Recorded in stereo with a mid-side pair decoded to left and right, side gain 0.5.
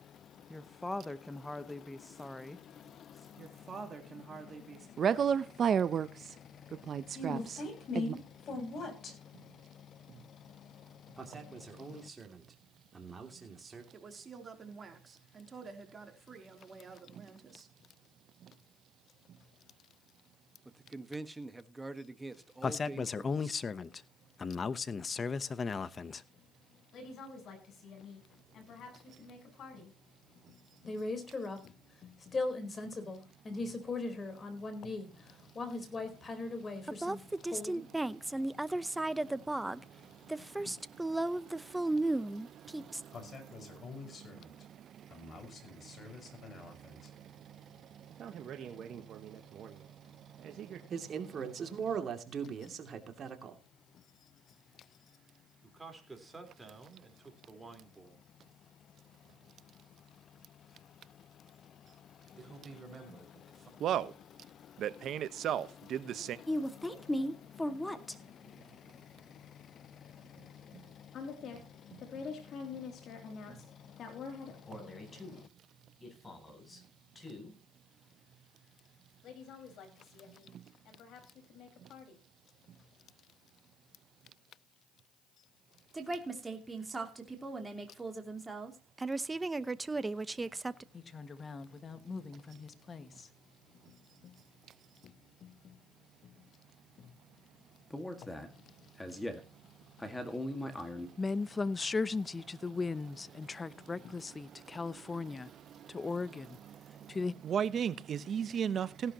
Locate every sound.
0.5 s a woman speaking: 15° left, 1.0 m
3.4 s a woman speaking: 30° right, 2.5 m
5.0 s a woman speaking: 45° right, 0.6 m
7.2 s a woman speaking: 50° left, 8.5 m
11.2 s a man speaking: 20° right, 2.5 m
13.9 s a woman speaking: 30° right, 3.5 m
20.6 s a man speaking: 15° right, 1.5 m
22.6 s a man speaking: 35° left, 0.9 m
26.9 s a woman speaking: 55° left, 9.5 m
30.9 s a woman speaking: 30° left, 4 m
36.9 s a woman speaking: 10° right, 0.9 m
43.1 s a man speaking: 40° left, 5.5 m
48.1 s a man speaking: 55° right, 1.4 m
50.9 s a man speaking: 45° right, 2.5 m
55.6 s a man speaking: 15° right, 4 m
62.3 s a man speaking: 30° right, 5.5 m
63.8 s a man speaking: 60° right, 1.1 m
66.5 s a woman speaking: 15° left, 1.9 m
71.1 s a woman speaking: 60° left, 3 m
74.7 s a man speaking: 25° left, 8 m
79.2 s a woman speaking: 65° left, 5.5 m
85.9 s a woman speaking: 15° right, 3 m
89.0 s a woman speaking: 15° right, 0.9 m
90.9 s a woman speaking: 35° left, 1.8 m
97.9 s a man speaking: 10° left, 1.9 m
101.2 s a woman speaking: 25° left, 0.6 m
107.4 s a man speaking: 45° right, 1.0 m